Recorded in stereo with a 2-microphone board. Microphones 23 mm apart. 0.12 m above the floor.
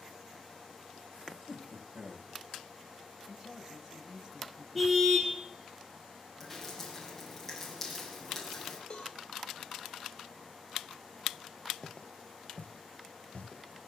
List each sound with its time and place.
1.1 s laughter: 40° right (ahead or behind), 9 m
3.3 s a man speaking: 35° right (ahead or behind), 5 m
4.8 s a car horn: centre (ahead or behind), 4.5 m
6.4 s dripping: 10° left (ahead or behind), 5.5 m
8.9 s a cowbell: 45° left (ahead or behind), 5.5 m
11.8 s footsteps: 40° left (ahead or behind), 1.1 m; by 13.6 s 70° left (ahead or behind), 2.5 m